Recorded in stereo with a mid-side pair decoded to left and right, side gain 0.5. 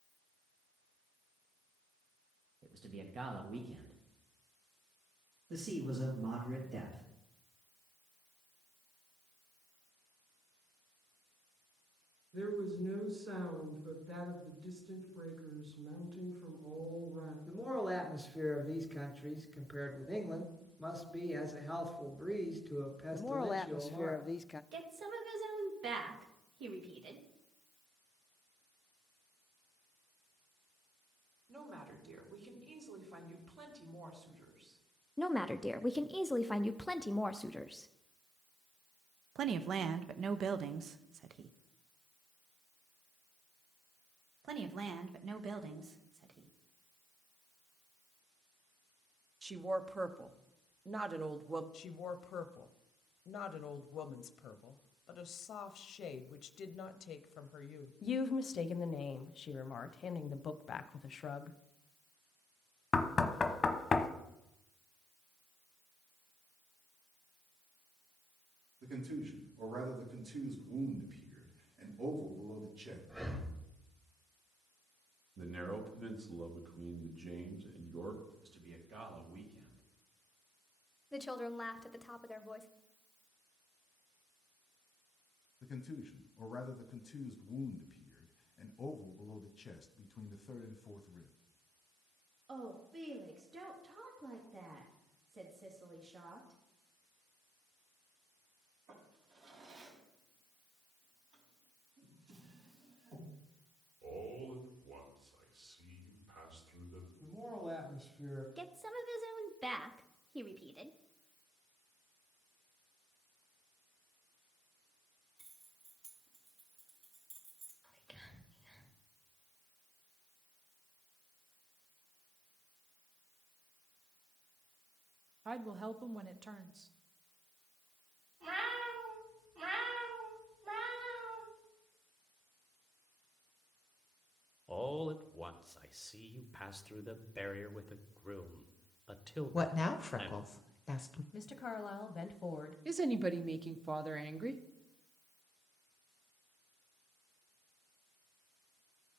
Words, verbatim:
It was to be a gala weekend. The sea was of moderate depth. There was no sound but that of the distant breakers mounting from all round. The moral atmosphere of these countries, compared with England, must be as a healthful breeze to a pestilential the moral atmosphere heart. Of these countries. Get some of his own back, he repeated. No matter, dear, we can easily find you plenty more suitors. No matter, dear, we can easily find you plenty more suitors. Plenty of land, but no buildings, said he. Plenty of land, but no buildings, said he. She wore purple, not an old woman. She wore purple, not an old woman's purple, but a soft shade which did not take from her youth. You've mistaken the name, she remarked, handing the book back with a shrug. The contusion, or rather the contused wound appeared, an oval below the chin. The narrow peninsula between the James and York was to be a gala weekend. The children laughed at the top of their voices. The contusion, or rather the contused wound appeared, an oval below the chest between the third and fourth rib. Oh, Felix, don't talk like that, said Cicely, shocked. All at once I see you pass through the... The moral atmosphere... Get some of his own back, he repeated. Tide will help him when it turns. All at once I see you pass through the barrier with a groom, a tilt. What now, Freckles? asked Mister Carlyle, bent forward. Is anybody making Father angry?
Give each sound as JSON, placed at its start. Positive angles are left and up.
{"t": 2.6, "sound": "a man speaking", "azimuth_deg": -45, "distance_m": 1.5}
{"t": 5.5, "sound": "a man speaking", "azimuth_deg": -70, "distance_m": 3.0}
{"t": 12.3, "sound": "a woman speaking", "azimuth_deg": -70, "distance_m": 5.5}
{"t": 17.5, "sound": "a man speaking", "azimuth_deg": -5, "distance_m": 3.5}
{"t": 23.1, "sound": "a man speaking", "azimuth_deg": 25, "distance_m": 0.5}
{"t": 24.7, "sound": "a woman speaking", "azimuth_deg": -65, "distance_m": 2.5}
{"t": 31.5, "sound": "a woman speaking", "azimuth_deg": -45, "distance_m": 3.5}
{"t": 35.2, "sound": "a woman speaking", "azimuth_deg": 5, "distance_m": 0.5}
{"t": 39.4, "sound": "a woman speaking", "azimuth_deg": -55, "distance_m": 0.8}
{"t": 44.4, "sound": "a woman speaking", "azimuth_deg": -55, "distance_m": 1.5}
{"t": 49.4, "sound": "a woman speaking", "azimuth_deg": -25, "distance_m": 1.1}
{"t": 51.7, "sound": "a woman speaking", "azimuth_deg": 60, "distance_m": 0.7}
{"t": 58.0, "sound": "a woman speaking", "azimuth_deg": 50, "distance_m": 0.8}
{"t": 62.9, "sound": "knocking", "azimuth_deg": 35, "distance_m": 1.0}
{"t": 68.8, "sound": "a man speaking", "azimuth_deg": -70, "distance_m": 4.0}
{"t": 73.1, "sound": "breathing", "azimuth_deg": -10, "distance_m": 2.0}
{"t": 75.4, "sound": "a man speaking", "azimuth_deg": -45, "distance_m": 2.0}
{"t": 78.3, "sound": "a man speaking", "azimuth_deg": -60, "distance_m": 3.5}
{"t": 81.1, "sound": "a woman speaking", "azimuth_deg": 10, "distance_m": 1.1}
{"t": 85.6, "sound": "a man speaking", "azimuth_deg": 40, "distance_m": 0.9}
{"t": 92.5, "sound": "a woman speaking", "azimuth_deg": -40, "distance_m": 2.0}
{"t": 98.9, "sound": "a drawer", "azimuth_deg": -60, "distance_m": 4.0}
{"t": 104.0, "sound": "a man speaking", "azimuth_deg": -70, "distance_m": 5.0}
{"t": 107.2, "sound": "a man speaking", "azimuth_deg": -5, "distance_m": 3.5}
{"t": 108.6, "sound": "a woman speaking", "azimuth_deg": -15, "distance_m": 0.8}
{"t": 115.4, "sound": "keys jangling", "azimuth_deg": -45, "distance_m": 3.5}
{"t": 117.8, "sound": "whispering", "azimuth_deg": -15, "distance_m": 2.0}
{"t": 125.5, "sound": "a woman speaking", "azimuth_deg": -30, "distance_m": 1.0}
{"t": 128.4, "sound": "a cat meowing", "azimuth_deg": -70, "distance_m": 4.5}
{"t": 134.7, "sound": "a man speaking", "azimuth_deg": 0, "distance_m": 1.3}
{"t": 139.5, "sound": "a woman speaking", "azimuth_deg": 30, "distance_m": 0.8}
{"t": 141.3, "sound": "a woman speaking", "azimuth_deg": 35, "distance_m": 0.9}
{"t": 142.8, "sound": "a woman speaking", "azimuth_deg": -25, "distance_m": 1.1}